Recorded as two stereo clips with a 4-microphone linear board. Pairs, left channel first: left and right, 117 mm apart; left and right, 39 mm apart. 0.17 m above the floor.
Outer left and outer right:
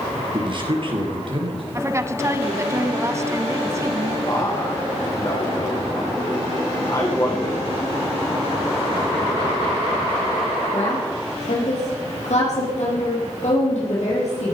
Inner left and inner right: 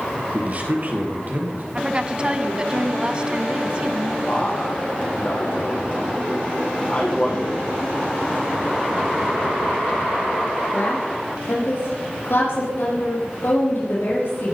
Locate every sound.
0.3 s a man speaking: 45° right (ahead or behind), 4 m; by 1.6 s 50° right (ahead or behind), 5 m
1.7 s a woman speaking: 25° right (ahead or behind), 1.2 m
4.3 s a man speaking: 30° left (ahead or behind), 7.5 m
10.7 s a woman speaking: 75° left (ahead or behind), 6.5 m